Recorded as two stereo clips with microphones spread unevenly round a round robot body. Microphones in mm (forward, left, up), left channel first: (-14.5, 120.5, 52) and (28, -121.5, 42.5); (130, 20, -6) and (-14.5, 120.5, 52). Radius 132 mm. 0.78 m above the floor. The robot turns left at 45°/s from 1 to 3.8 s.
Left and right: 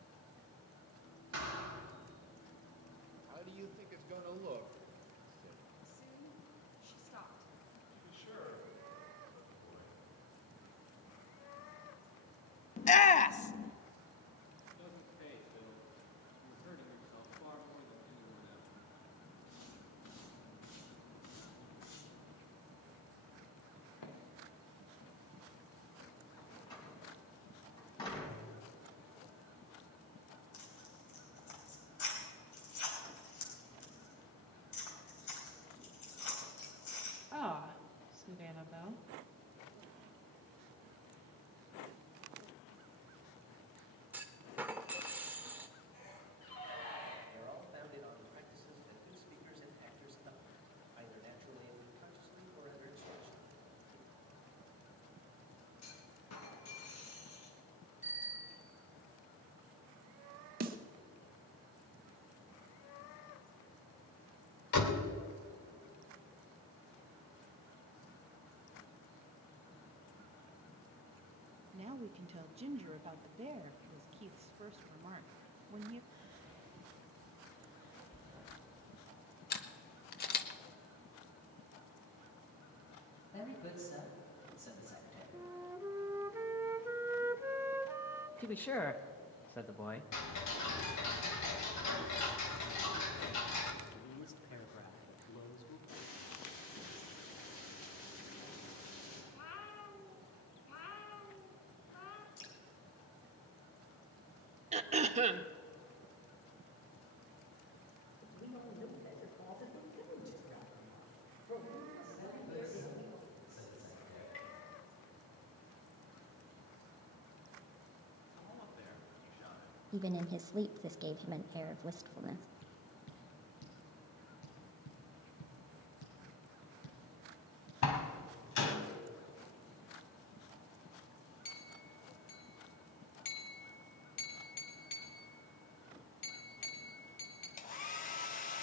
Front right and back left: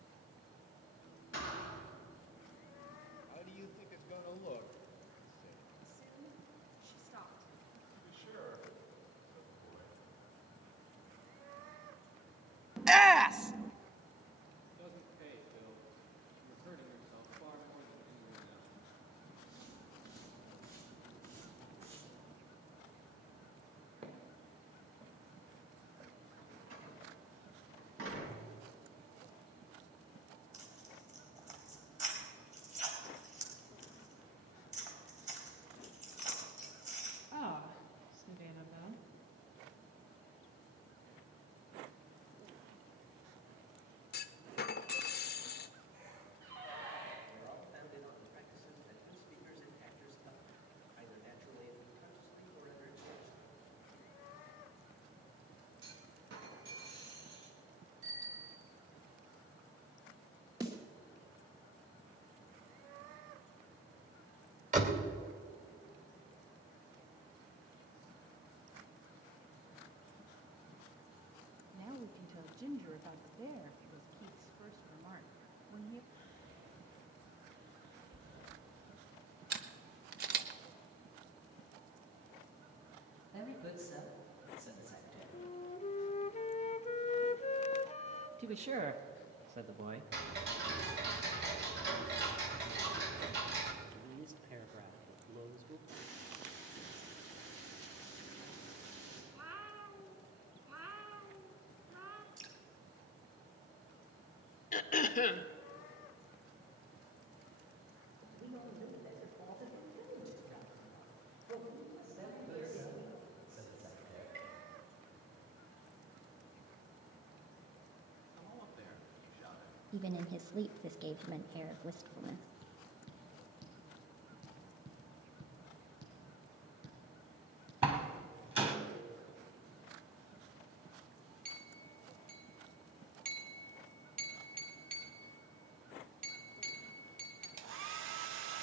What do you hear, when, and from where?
1.3 s a thud: 65° right, 5.5 m; by 1.9 s 90° right, 5.5 m
3.3 s a man speaking: 5° right, 0.8 m; by 5.6 s 30° right, 0.8 m
5.8 s a woman speaking: 125° left, 2 m
7.9 s a man speaking: 135° left, 3.5 m
12.8 s a shout: 45° left, 0.6 m
14.7 s a man speaking: 120° left, 1.6 m
19.3 s footsteps: 135° left, 4 m; by 22.4 s 90° left, 2 m
24.0 s footsteps: 100° left, 2.5 m
26.4 s a door slam: 175° left, 3.5 m
30.5 s tearing paper: 95° left, 4 m
37.3 s a woman speaking: 165° right, 1.2 m
44.1 s a clunk: 5° left, 0.6 m
45.9 s a squeak: 135° left, 7 m
47.3 s a man speaking: 145° right, 2 m
53.0 s a gunshot: 145° left, 7 m
55.8 s a clunk: 130° left, 2.5 m
58.0 s a bicycle bell: 165° left, 3 m
60.6 s a snare drum: 135° right, 1.0 m
64.7 s a door slam: 100° left, 2.5 m
71.7 s a woman speaking: 130° right, 0.6 m
76.1 s whispering: 155° right, 2.5 m
79.5 s a camera shutter: 150° left, 0.9 m
83.3 s a man speaking: 165° left, 4.5 m
85.3 s a flute: straight ahead, 0.5 m
88.4 s a man speaking: 175° left, 0.8 m
90.1 s ticking: 120° left, 2.5 m
93.8 s a woman speaking: 95° left, 1.4 m
95.9 s boiling: 135° left, 6.5 m
99.3 s a cat meowing: 75° left, 2 m
102.4 s dripping: 105° left, 3 m
104.7 s throat clearing: 20° right, 0.6 m
108.2 s a man speaking: 145° left, 2.5 m
112.2 s a man speaking: 105° left, 5 m
114.3 s tapping: 175° right, 5 m
118.4 s a man speaking: 130° left, 2.5 m
119.9 s a woman speaking: 130° right, 0.5 m
122.6 s tapping: 90° left, 5.5 m
127.8 s a door slam: 85° left, 2.5 m
131.4 s a clink: 105° left, 3 m
137.6 s a hair dryer: 155° left, 0.5 m